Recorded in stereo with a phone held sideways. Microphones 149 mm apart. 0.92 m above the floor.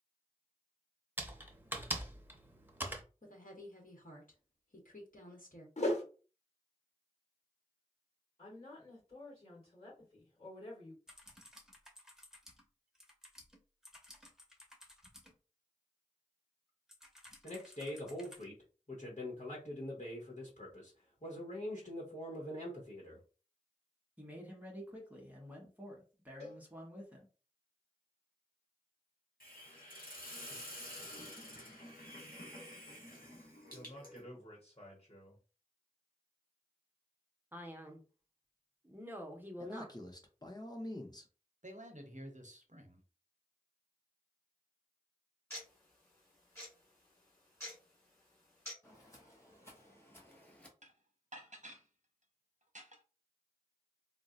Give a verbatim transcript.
With a heavy, heavy heart, he creaked down the stairs. I'm not an authority on telepathy, or whatever you... The next day, the whole fleet, which had been collected in the bay for this purpose, was arranged in the form of an amphitheater. He made him ready quickly and went forth, bearing the swan with him. You'll not get over it, Sideshow. Ion. No, he will An not. Oculist, by all means. They landed here this spring.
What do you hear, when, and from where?
1.2 s typing on a keyboard: 15° right (ahead or behind), 0.5 m
3.2 s a woman speaking: 65° left (ahead or behind), 1.3 m
5.8 s a whoosh: 50° left (ahead or behind), 0.9 m
8.4 s a woman speaking: 45° left (ahead or behind), 2.5 m
11.1 s typing on a keyboard: 5° right (ahead or behind), 0.6 m
17.4 s a man speaking: 55° left (ahead or behind), 1.1 m
24.2 s a man speaking: 10° right (ahead or behind), 1.2 m
26.4 s a cowbell: 45° left (ahead or behind), 2.5 m
29.4 s a hiss: 75° left (ahead or behind), 1.3 m
33.7 s a man speaking: 40° left (ahead or behind), 0.9 m
37.5 s a man speaking: 15° right (ahead or behind), 0.7 m
39.6 s a man speaking: 30° left (ahead or behind), 0.7 m
41.6 s a man speaking: 55° right (ahead or behind), 0.7 m
45.5 s ticking: 15° left (ahead or behind), 1.6 m
48.8 s footsteps: 20° left (ahead or behind), 1.9 m; by 50.7 s 5° left (ahead or behind), 0.8 m
50.8 s dishes clattering: 55° right (ahead or behind), 0.6 m